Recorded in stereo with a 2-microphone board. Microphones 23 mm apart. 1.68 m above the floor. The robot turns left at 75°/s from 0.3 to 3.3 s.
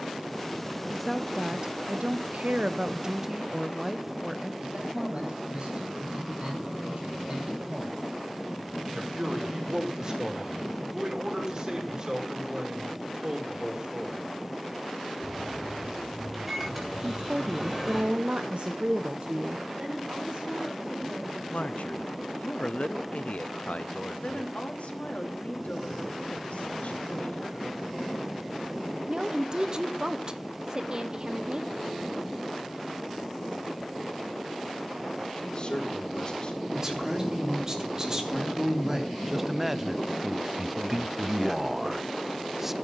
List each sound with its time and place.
0.9 s a woman speaking: 15° left, 1.0 m; by 4.5 s 165° right, 1.0 m
4.6 s a man speaking: 55° right (ahead or behind), 9 m
8.9 s a man speaking: 30° right (ahead or behind), 3 m
15.2 s a microwave: 10° right (ahead or behind), 6 m
17.0 s a woman speaking: 60° right (ahead or behind), 0.9 m
19.7 s a woman speaking: 50° right (ahead or behind), 7.5 m
21.5 s a man speaking: 75° left (ahead or behind), 0.6 m
24.1 s a woman speaking: 75° left (ahead or behind), 3 m
29.1 s a woman speaking: 35° right (ahead or behind), 0.9 m
35.4 s a man speaking: 35° left (ahead or behind), 3.5 m
36.7 s a man speaking: 25° right (ahead or behind), 3.5 m
39.3 s a man speaking: 10° right (ahead or behind), 0.7 m
40.6 s a man speaking: 15° right (ahead or behind), 0.5 m